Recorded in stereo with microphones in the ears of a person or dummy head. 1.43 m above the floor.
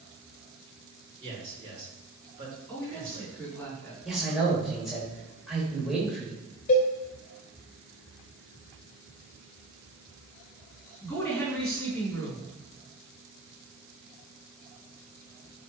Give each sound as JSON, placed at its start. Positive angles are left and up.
{"t": 1.2, "sound": "a man speaking", "side_deg": -50, "distance_m": 3.5}
{"t": 2.7, "sound": "a woman speaking", "side_deg": 5, "distance_m": 3.5}
{"t": 4.0, "sound": "a man speaking", "side_deg": -5, "distance_m": 3.0}
{"t": 6.7, "sound": "a cowbell", "side_deg": 30, "distance_m": 1.0}
{"t": 11.0, "sound": "a woman speaking", "side_deg": 5, "distance_m": 4.0}